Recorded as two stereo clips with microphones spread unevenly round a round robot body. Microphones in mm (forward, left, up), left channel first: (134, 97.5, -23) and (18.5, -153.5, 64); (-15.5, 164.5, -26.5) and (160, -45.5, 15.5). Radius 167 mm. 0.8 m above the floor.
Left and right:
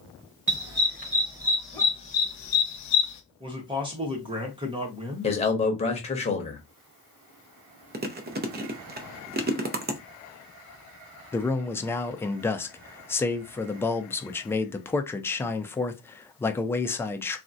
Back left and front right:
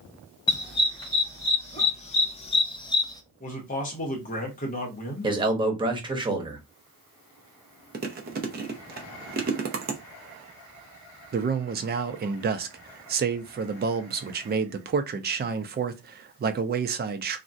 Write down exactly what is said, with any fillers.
Was it possible that Grant could not win? His elbow brushed her shoulder. The room was now in dusk, save for the bulbs which made the portrait shine forth like a wayside shrine.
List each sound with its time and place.
0.5 s a dog barking: 150° right, 1.0 m; by 3.2 s 50° left, 0.7 m
3.4 s a man speaking: 155° left, 0.7 m
5.2 s a man speaking: 25° left, 1.0 m
7.9 s chewing: 60° right, 0.5 m
11.3 s a man speaking: 5° left, 0.5 m